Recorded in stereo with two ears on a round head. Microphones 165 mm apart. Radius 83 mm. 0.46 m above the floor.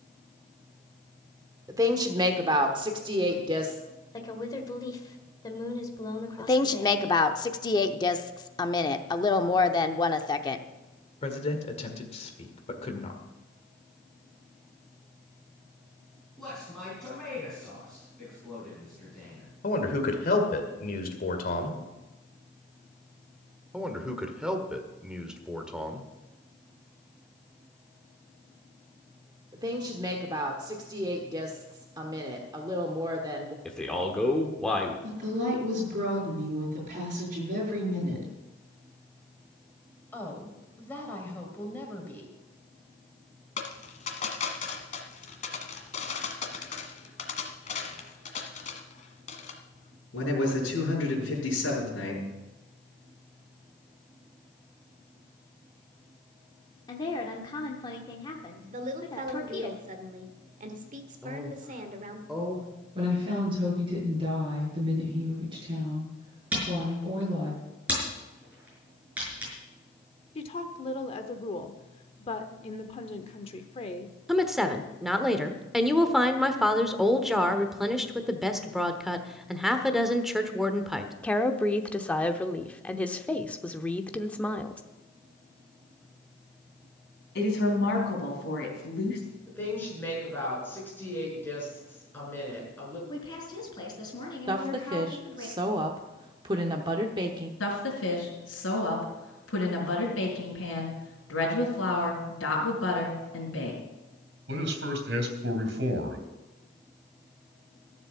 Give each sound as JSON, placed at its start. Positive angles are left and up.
{"t": 1.7, "sound": "a woman speaking", "side_deg": -20, "distance_m": 1.3}
{"t": 4.1, "sound": "a woman speaking", "side_deg": 20, "distance_m": 1.8}
{"t": 6.4, "sound": "a woman speaking", "side_deg": 25, "distance_m": 0.7}
{"t": 11.2, "sound": "a man speaking", "side_deg": 35, "distance_m": 1.8}
{"t": 16.4, "sound": "a man speaking", "side_deg": 0, "distance_m": 5.5}
{"t": 19.6, "sound": "a man speaking", "side_deg": 50, "distance_m": 2.0}
{"t": 23.7, "sound": "a man speaking", "side_deg": -5, "distance_m": 1.5}
{"t": 29.5, "sound": "a woman speaking", "side_deg": -20, "distance_m": 1.3}
{"t": 33.6, "sound": "a man speaking", "side_deg": 5, "distance_m": 1.3}
{"t": 35.0, "sound": "a woman speaking", "side_deg": -45, "distance_m": 6.5}
{"t": 40.1, "sound": "a woman speaking", "side_deg": 10, "distance_m": 2.5}
{"t": 43.6, "sound": "a dropped coin", "side_deg": 40, "distance_m": 1.6}
{"t": 50.1, "sound": "a man speaking", "side_deg": 75, "distance_m": 5.0}
{"t": 56.9, "sound": "a woman speaking", "side_deg": 25, "distance_m": 1.3}
{"t": 58.7, "sound": "a woman speaking", "side_deg": -45, "distance_m": 1.5}
{"t": 61.2, "sound": "a man speaking", "side_deg": 0, "distance_m": 1.8}
{"t": 63.0, "sound": "a woman speaking", "side_deg": -30, "distance_m": 7.5}
{"t": 66.5, "sound": "a camera shutter", "side_deg": -10, "distance_m": 6.0}
{"t": 70.3, "sound": "a woman speaking", "side_deg": 30, "distance_m": 0.9}
{"t": 74.3, "sound": "a woman speaking", "side_deg": 0, "distance_m": 1.0}
{"t": 81.2, "sound": "a woman speaking", "side_deg": 10, "distance_m": 0.8}
{"t": 87.3, "sound": "a woman speaking", "side_deg": 65, "distance_m": 4.5}
{"t": 89.5, "sound": "a woman speaking", "side_deg": 10, "distance_m": 6.0}
{"t": 93.1, "sound": "a woman speaking", "side_deg": 25, "distance_m": 5.0}
{"t": 94.5, "sound": "a woman speaking", "side_deg": -25, "distance_m": 0.9}
{"t": 97.6, "sound": "a woman speaking", "side_deg": 80, "distance_m": 4.5}
{"t": 104.5, "sound": "a man speaking", "side_deg": -70, "distance_m": 3.0}